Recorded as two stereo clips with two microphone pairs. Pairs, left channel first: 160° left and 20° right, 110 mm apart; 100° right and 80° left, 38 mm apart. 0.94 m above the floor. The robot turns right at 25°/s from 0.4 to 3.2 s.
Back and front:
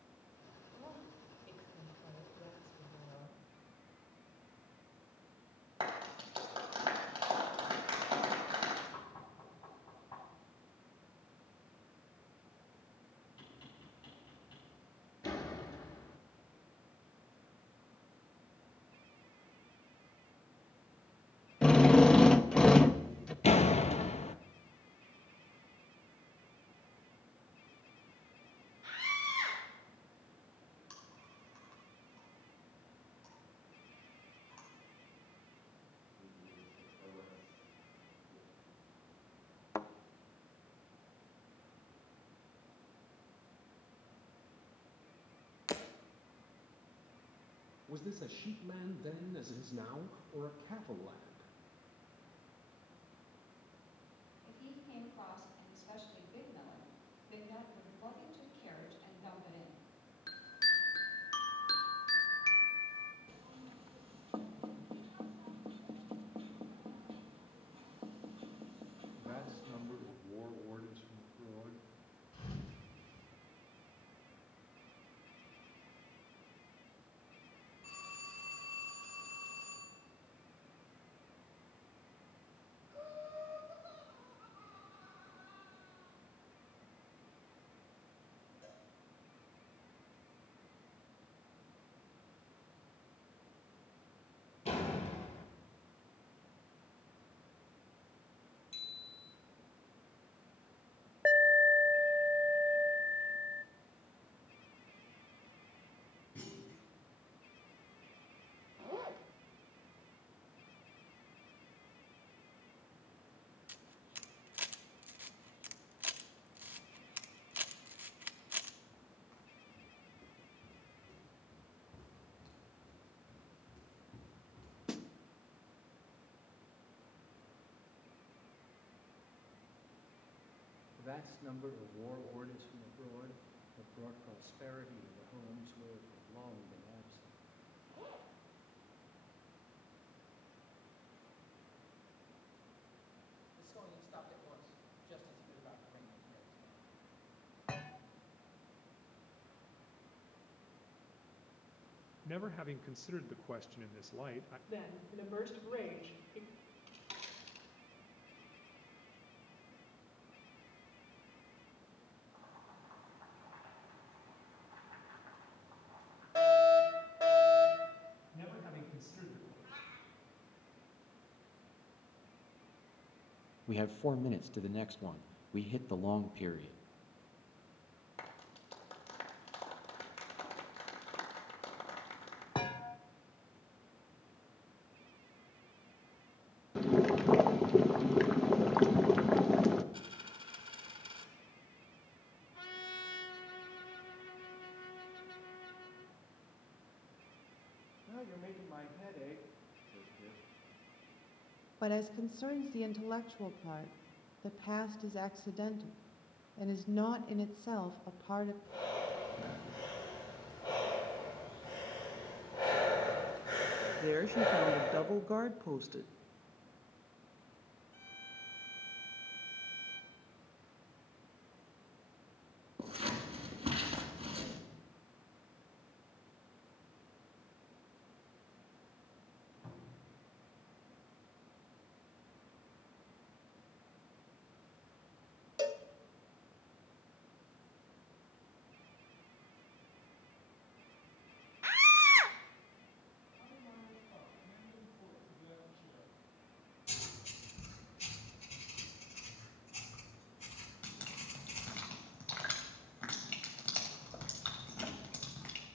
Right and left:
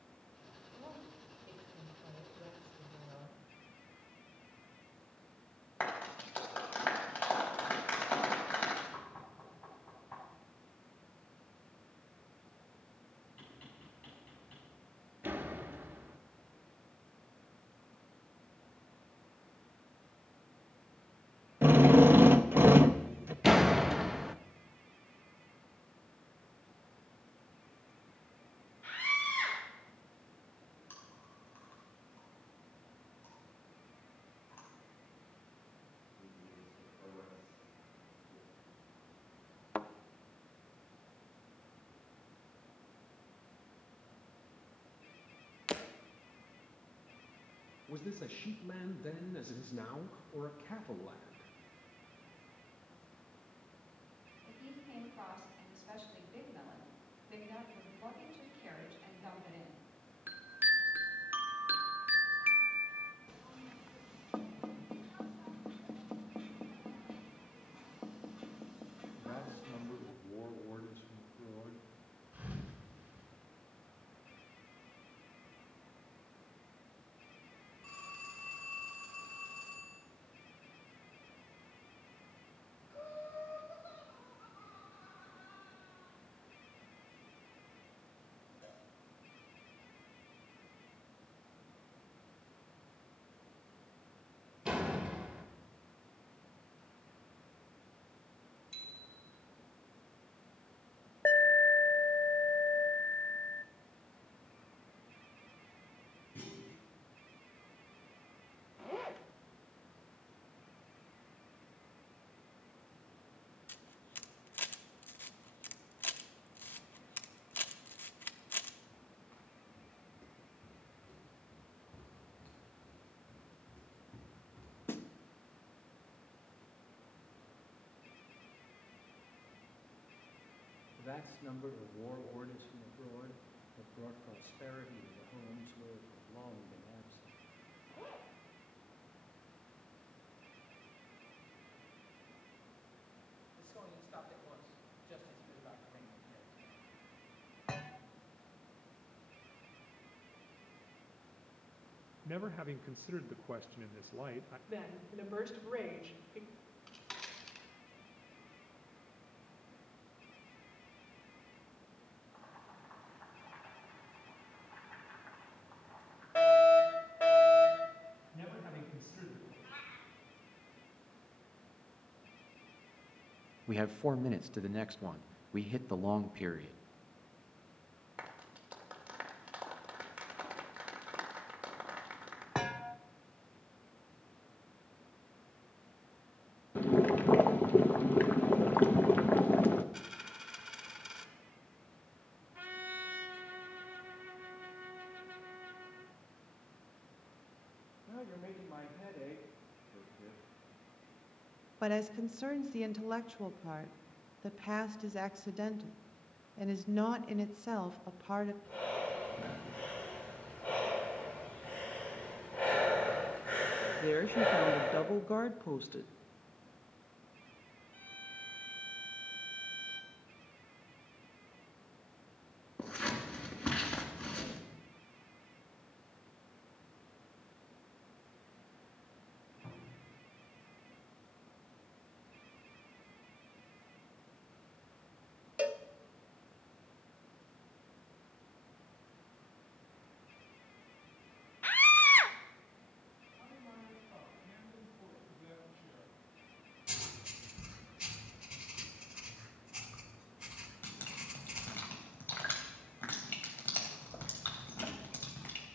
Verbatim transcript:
Oh, ik vind het wel leuk, ja, zeker wel. Was this a sheepland then, as it is now, or a cattle land? If you came across an especially big melon, pick it up with a bucket to the carriage and dump it in. Vast number of war orders from abroad. The vast number of war orders from abroad have brought prosperity to the homes where it had long been absent. The sewing stopped at once, just as he was about to ring the carriage bell. Never having considered the question in this light, I... Then, in a burst of rage, he... Never having considered the question. We have four minutes to the next one. We hit the long period. You're making my head ache, says Biff. But as concerns the intellectual part, the past is accidental and is not in itself a part of... There she found a double guard posted.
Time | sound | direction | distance
0.7 | a woman speaking | 60° left | 3 m
5.8 | a clap | 60° right | 4 m
8.9 | knocking | 150° right | 6 m
15.2 | a door slam | 105° left | 1.5 m
21.6 | a drill | 75° left | 0.7 m
23.4 | a door slam | 160° left | 0.6 m
28.8 | a scream | 70° right | 4 m
30.9 | chewing | 120° right | 4.5 m
36.2 | a man speaking | 75° right | 8.5 m
39.8 | a thud | 140° right | 0.5 m
45.7 | breaking glass | 155° right | 1.2 m
47.9 | a man speaking | 55° right | 1.1 m
54.5 | a woman speaking | 145° left | 7.5 m
60.3 | a chime | 110° left | 2.5 m
63.3 | knocking | 10° left | 0.8 m
69.2 | a man speaking | 95° right | 1.8 m
72.3 | a thud | 130° left | 4 m
77.8 | a phone ringing | 175° right | 6 m
82.9 | laughter | 85° right | 5 m
88.6 | a cowbell | 125° right | 3.5 m
94.7 | a door slam | 150° left | 2.5 m
98.7 | a bicycle bell | 175° right | 4 m
101.2 | an alarm | 95° right | 0.6 m
106.3 | a clunk | 125° right | 5 m
108.8 | a zipper | 5° right | 0.6 m
113.7 | a camera shutter | 90° right | 0.6 m
118.9 | footsteps | 130° right | 6.5 m
124.9 | a snare drum | 100° right | 0.7 m
131.0 | a man speaking | 90° right | 1.6 m
137.9 | a zipper | 55° right | 2.0 m
143.6 | a man speaking | 155° right | 4.5 m
147.7 | a thud | 130° right | 0.7 m
152.2 | a man speaking | 65° left | 0.5 m
154.7 | a woman speaking | 155° left | 3 m
156.5 | a crack | 25° right | 3.5 m
162.3 | boiling | 70° right | 5 m
166.3 | a fire alarm | 75° right | 6 m
168.3 | a man speaking | 145° right | 8 m
169.6 | a cat meowing | 75° right | 2.5 m
173.7 | a man speaking | 145° left | 0.6 m
178.2 | a clap | 135° left | 2 m
182.6 | a thud | 145° left | 0.7 m
186.8 | boiling | 110° right | 0.8 m
189.9 | a dropped coin | straight ahead | 1.5 m
192.6 | a trumpet | 115° left | 0.9 m
198.1 | a man speaking | 120° right | 1.5 m
201.8 | a woman speaking | 150° left | 0.8 m
208.6 | breathing | 150° right | 3.5 m
214.0 | a woman speaking | 80° right | 0.7 m
217.9 | a violin | 130° right | 1.6 m
222.8 | scissors | 45° right | 3 m
229.6 | a cupboard door | 105° right | 4 m
235.6 | a cowbell | 30° left | 0.9 m
241.6 | a scream | 80° right | 0.6 m
243.4 | a man speaking | 140° left | 10 m
246.9 | writing | 150° left | 3 m
250.8 | dripping | 125° right | 3 m